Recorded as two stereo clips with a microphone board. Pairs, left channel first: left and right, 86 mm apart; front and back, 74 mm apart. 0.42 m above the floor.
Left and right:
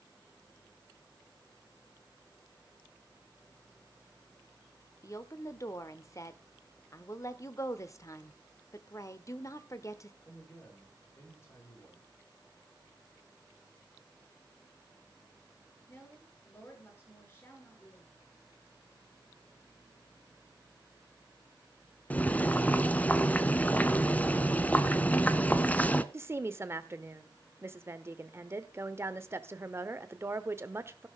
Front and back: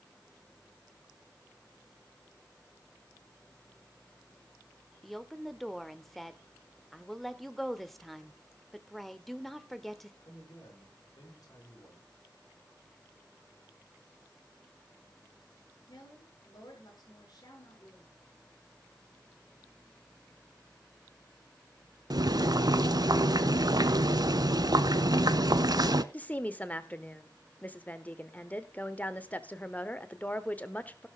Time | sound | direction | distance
5.0 | a woman speaking | 90° left | 0.9 m
10.2 | a man speaking | 35° left | 6.5 m
15.9 | a woman speaking | 30° left | 7.5 m
22.1 | boiling | 160° left | 0.6 m
26.1 | a woman speaking | 55° right | 1.0 m